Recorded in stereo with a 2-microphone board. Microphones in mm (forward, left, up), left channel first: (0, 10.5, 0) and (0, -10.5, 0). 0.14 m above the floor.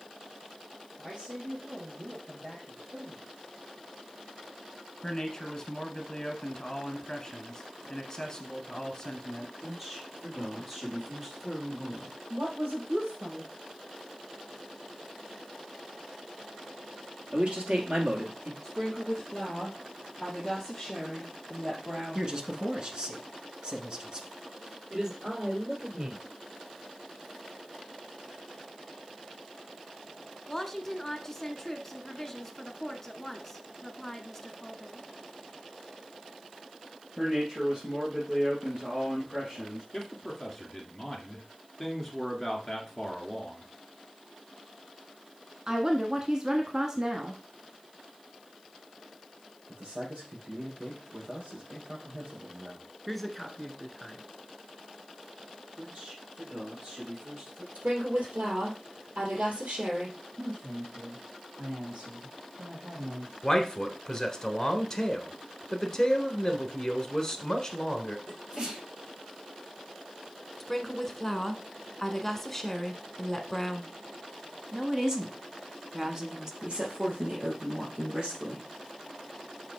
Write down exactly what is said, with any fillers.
I say you go, and you will come back and kill me. Her nature was morbidly open to all impressions, inaccessible to all sentiment. Which regards should be first thoroughly well. What was a proof fight? I wish to state my motive. Sprinkle with flour, have a glass of sherry, and let brown. Here just before us, you see, said Miss Johnson. It is I, look at me. Washington ought to send troops and provisions for the forts at once, replied Mister Fulton. Her nature was morbidly open to all impressions. If the professor didn't mind, things were about that far along. I wonder what he's run across now. That the Sagas can communicate with us is incomprehensible now. Here's a copy of the time. Which the gods should be first. Sprinkle with flour, add a glass of sherry. No, thank you, I answered. I have none. Whitefoot possessed a long tail, but the tail of Nimbleheels was much longer. Sprinkle with flour, add a glass of sherry, and let brown. No, it isn't. Drowsiness, he set forth in the open, walking briskly.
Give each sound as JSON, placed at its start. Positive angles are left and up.
{"t": 1.0, "sound": "a man speaking", "side_deg": -40, "distance_m": 4.0}
{"t": 5.0, "sound": "a man speaking", "side_deg": 25, "distance_m": 1.4}
{"t": 9.6, "sound": "a man speaking", "side_deg": -10, "distance_m": 3.5}
{"t": 12.3, "sound": "a woman speaking", "side_deg": -70, "distance_m": 5.0}
{"t": 17.3, "sound": "a man speaking", "side_deg": -55, "distance_m": 2.0}
{"t": 18.6, "sound": "a woman speaking", "side_deg": 5, "distance_m": 2.5}
{"t": 22.1, "sound": "a man speaking", "side_deg": -35, "distance_m": 1.4}
{"t": 24.9, "sound": "a man speaking", "side_deg": -30, "distance_m": 2.0}
{"t": 30.5, "sound": "a woman speaking", "side_deg": 15, "distance_m": 1.1}
{"t": 37.2, "sound": "a man speaking", "side_deg": -30, "distance_m": 3.0}
{"t": 39.9, "sound": "a man speaking", "side_deg": 5, "distance_m": 2.0}
{"t": 45.7, "sound": "a woman speaking", "side_deg": -25, "distance_m": 1.1}
{"t": 49.7, "sound": "a man speaking", "side_deg": -50, "distance_m": 4.5}
{"t": 53.1, "sound": "a man speaking", "side_deg": 0, "distance_m": 1.7}
{"t": 55.8, "sound": "a man speaking", "side_deg": -30, "distance_m": 5.5}
{"t": 57.8, "sound": "a woman speaking", "side_deg": -70, "distance_m": 3.5}
{"t": 60.4, "sound": "a woman speaking", "side_deg": -65, "distance_m": 3.5}
{"t": 63.4, "sound": "a man speaking", "side_deg": 10, "distance_m": 1.0}
{"t": 68.3, "sound": "a sneeze", "side_deg": -35, "distance_m": 5.5}
{"t": 70.6, "sound": "a woman speaking", "side_deg": 15, "distance_m": 1.1}
{"t": 74.7, "sound": "a woman speaking", "side_deg": -25, "distance_m": 1.1}
{"t": 76.6, "sound": "a woman speaking", "side_deg": -45, "distance_m": 4.0}